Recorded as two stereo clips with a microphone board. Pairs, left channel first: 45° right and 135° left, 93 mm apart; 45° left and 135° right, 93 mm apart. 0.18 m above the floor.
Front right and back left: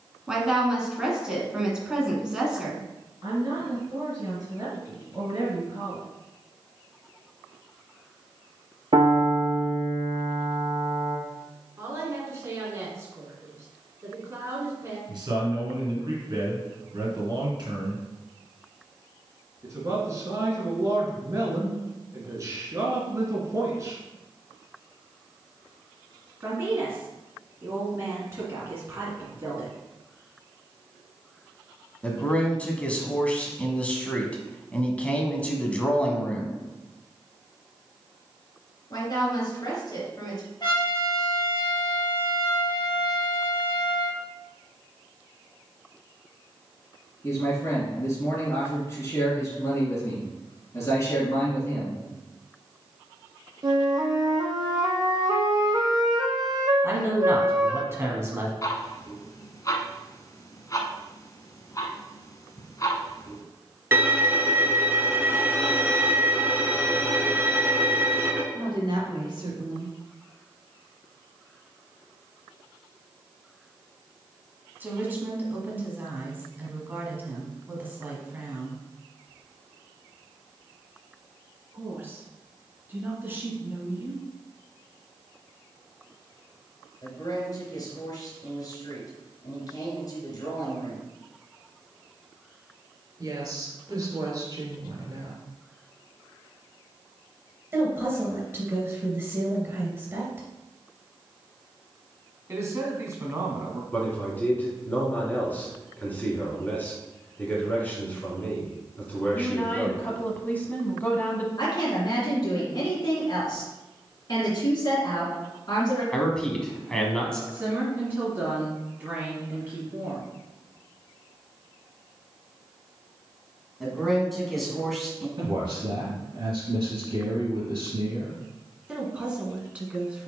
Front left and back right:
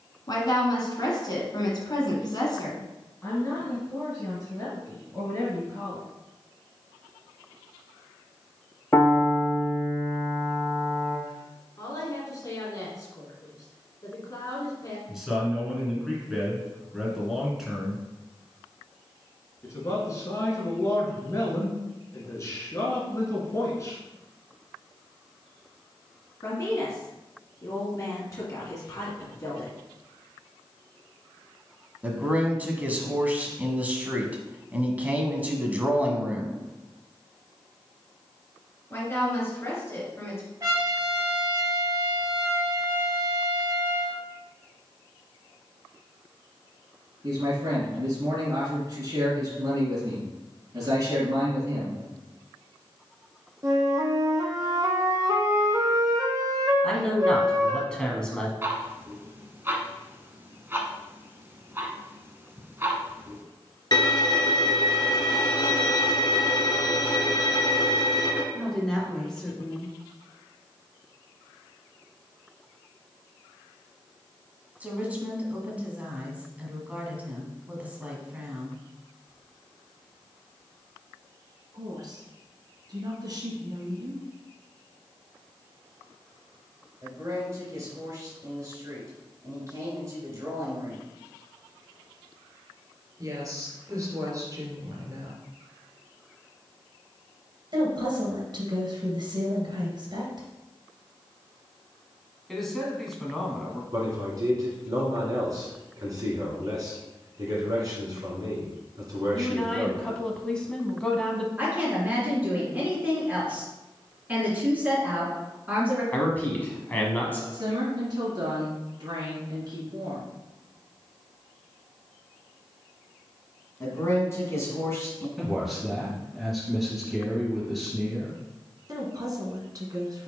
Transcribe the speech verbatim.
Why, thou must wrest it from its present possessor. I'm not an authority on telepathy, or whatever you call it. All I have to say on that score is that the cloud is bad. We saw no one in the creek bed. We're at the long term. It's about the size of a large melon. It has sharp little points. From Venus. The old man took out his pipe and filled it. The groom took his horse in the street, and he came into the drawing room. Why, thou must wrest it from its... He is my friend, and this morning offered to share his money with me, as I shared mine with him. I know not on what terms my... Not in that way, certainly. Sir Richmond opened his eyes and regarded him with a slight frown. Horse, do not the sheep know you? The groom took his horse in the street, and he came into the drawing room. Yes, this was genuine now. It'll puzzle it to go through the ceiling, I expect. It is said these phenomena were... But if I did, no man else can see her unless they get directions from me as to where she is. You and I and a couple of policemen will go down to... I can't imagine doing anything else. And the two set out, arms are... I repeat, I am not... Simmer until done, drain, and keep warm. The groom took his horse... What's that? Asked Missus Carey with a sneer. It'll puzzle it to go through...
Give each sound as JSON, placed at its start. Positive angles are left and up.
{"t": 0.3, "sound": "a woman speaking", "azimuth_deg": 55, "distance_m": 1.8}
{"t": 3.2, "sound": "a woman speaking", "azimuth_deg": 95, "distance_m": 3.0}
{"t": 8.9, "sound": "a piano", "azimuth_deg": 120, "distance_m": 1.8}
{"t": 11.8, "sound": "a woman speaking", "azimuth_deg": 85, "distance_m": 2.5}
{"t": 15.1, "sound": "a man speaking", "azimuth_deg": 140, "distance_m": 2.5}
{"t": 19.6, "sound": "a man speaking", "azimuth_deg": 90, "distance_m": 1.9}
{"t": 26.4, "sound": "a woman speaking", "azimuth_deg": 80, "distance_m": 2.0}
{"t": 32.0, "sound": "a man speaking", "azimuth_deg": -95, "distance_m": 1.0}
{"t": 38.9, "sound": "a woman speaking", "azimuth_deg": -10, "distance_m": 3.0}
{"t": 40.6, "sound": "a trumpet", "azimuth_deg": -85, "distance_m": 3.0}
{"t": 47.2, "sound": "a man speaking", "azimuth_deg": -90, "distance_m": 2.0}
{"t": 53.6, "sound": "a flute", "azimuth_deg": 175, "distance_m": 1.3}
{"t": 56.8, "sound": "a man speaking", "azimuth_deg": 115, "distance_m": 1.4}
{"t": 58.6, "sound": "ticking", "azimuth_deg": -80, "distance_m": 0.9}
{"t": 63.9, "sound": "a violin", "azimuth_deg": 70, "distance_m": 0.7}
{"t": 68.5, "sound": "a woman speaking", "azimuth_deg": 130, "distance_m": 2.5}
{"t": 74.8, "sound": "a woman speaking", "azimuth_deg": 175, "distance_m": 1.6}
{"t": 81.7, "sound": "a woman speaking", "azimuth_deg": -165, "distance_m": 1.7}
{"t": 87.0, "sound": "a man speaking", "azimuth_deg": -80, "distance_m": 3.0}
{"t": 93.2, "sound": "a woman speaking", "azimuth_deg": 180, "distance_m": 2.5}
{"t": 97.7, "sound": "a woman speaking", "azimuth_deg": -165, "distance_m": 2.5}
{"t": 102.5, "sound": "a man speaking", "azimuth_deg": 130, "distance_m": 1.6}
{"t": 103.9, "sound": "a man speaking", "azimuth_deg": -110, "distance_m": 2.0}
{"t": 109.3, "sound": "a woman speaking", "azimuth_deg": -15, "distance_m": 1.0}
{"t": 111.6, "sound": "a woman speaking", "azimuth_deg": -70, "distance_m": 2.5}
{"t": 116.1, "sound": "a man speaking", "azimuth_deg": 20, "distance_m": 1.1}
{"t": 117.5, "sound": "a woman speaking", "azimuth_deg": -165, "distance_m": 2.0}
{"t": 123.8, "sound": "a man speaking", "azimuth_deg": 45, "distance_m": 1.9}
{"t": 125.4, "sound": "a man speaking", "azimuth_deg": 135, "distance_m": 2.0}
{"t": 128.9, "sound": "a woman speaking", "azimuth_deg": -155, "distance_m": 1.5}